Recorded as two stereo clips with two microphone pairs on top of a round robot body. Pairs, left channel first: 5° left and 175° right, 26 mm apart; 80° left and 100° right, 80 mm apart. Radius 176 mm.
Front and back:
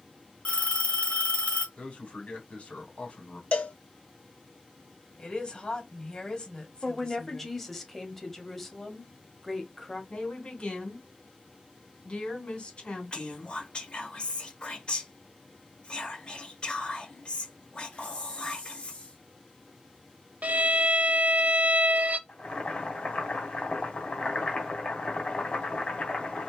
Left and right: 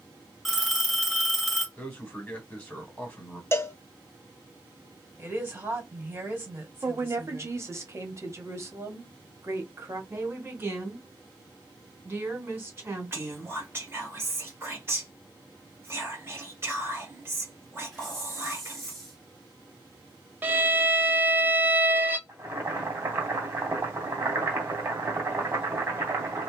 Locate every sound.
0.5 s a phone ringing: 10° right, 2.5 m
1.8 s a man speaking: 5° left, 2.5 m
3.5 s a cowbell: 25° left, 1.0 m
5.2 s a woman speaking: 35° right, 2.5 m
6.8 s a woman speaking: 60° right, 1.7 m
10.1 s a woman speaking: 35° right, 3 m
13.1 s whispering: 40° right, 3 m
17.9 s a hiss: 5° right, 2.5 m
20.4 s a violin: 165° right, 0.6 m
22.3 s boiling: 35° right, 2 m